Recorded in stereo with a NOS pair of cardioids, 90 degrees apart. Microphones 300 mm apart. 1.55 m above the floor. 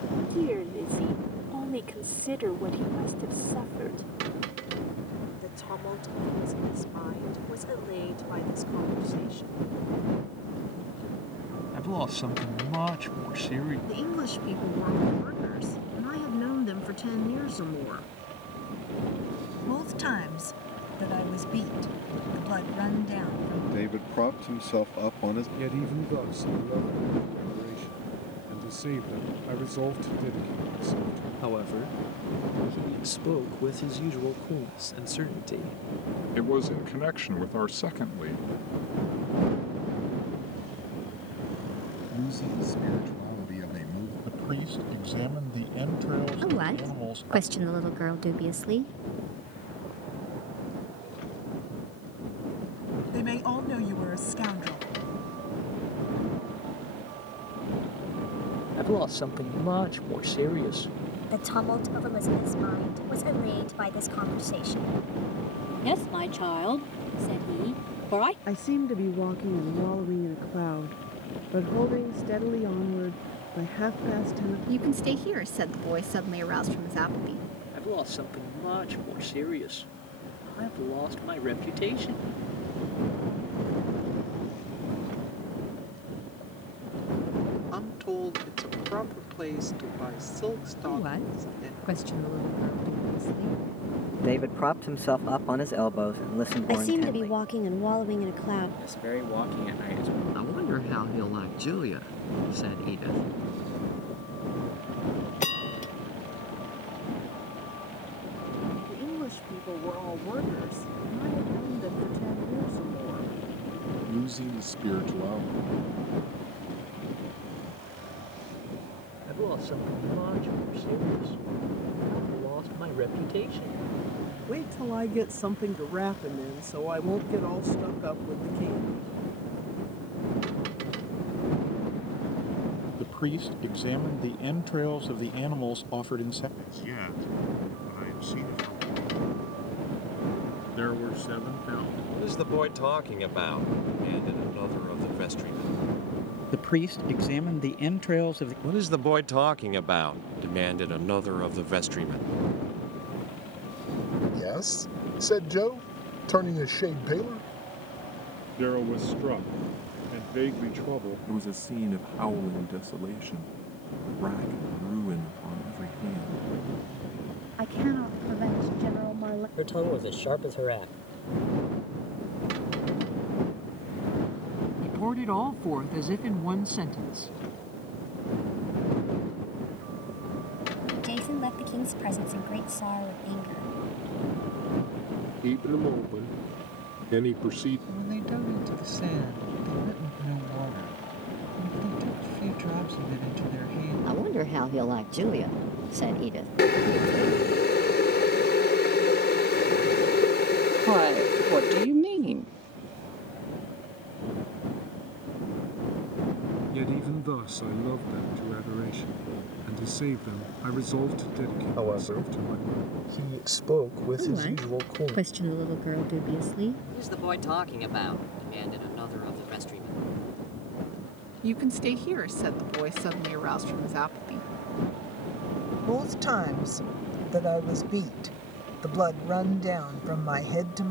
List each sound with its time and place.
0.3 s a woman speaking: 5° right
5.4 s a woman speaking: 55° left
11.7 s a man speaking: straight ahead
13.9 s a woman speaking: 50° left
19.7 s a woman speaking: 50° left
23.7 s a man speaking: 30° left
25.6 s a man speaking: 35° right
31.4 s a man speaking: 65° left
36.4 s a man speaking: 55° left
42.1 s a man speaking: 30° left
44.2 s a man speaking: 15° right
46.4 s a woman speaking: 55° right
53.1 s a woman speaking: 50° left
58.8 s a man speaking: 15° left
61.3 s a woman speaking: 55° left
65.8 s a woman speaking: 20° left
68.5 s a woman speaking: 35° left
74.7 s a woman speaking: 45° right
77.7 s a man speaking: 40° left
87.7 s a woman speaking: straight ahead
90.8 s a woman speaking: 65° left
94.2 s a man speaking: 5° left
96.7 s a woman speaking: 25° left
98.8 s a man speaking: 35° left
100.3 s a woman speaking: 50° left
105.4 s a bell: 25° left
108.9 s a woman speaking: 10° left
114.1 s a man speaking: 20° right
119.3 s a man speaking: 60° right
124.5 s a woman speaking: 5° right
133.0 s a man speaking: 15° left
136.6 s a man speaking: 45° left
140.8 s a man speaking: 45° left
142.1 s a man speaking: 70° left
146.5 s a man speaking: 30° left
148.6 s a man speaking: 55° right
154.3 s a man speaking: 10° left
158.6 s a man speaking: 40° right
161.3 s a man speaking: 5° right
167.6 s a woman speaking: 35° right
169.6 s a man speaking: 20° left
174.8 s a woman speaking: 5° right
181.0 s a woman speaking: 25° left
185.4 s a man speaking: 55° right
187.9 s a woman speaking: 30° right
194.1 s a woman speaking: 25° right
196.6 s boiling: 35° left
200.9 s a woman speaking: 20° right
206.7 s a man speaking: 40° right
211.8 s a man speaking: 10° right
214.2 s a woman speaking: 25° right
216.9 s a man speaking: 65° left
221.4 s a woman speaking: 65° right
225.9 s a woman speaking: 10° right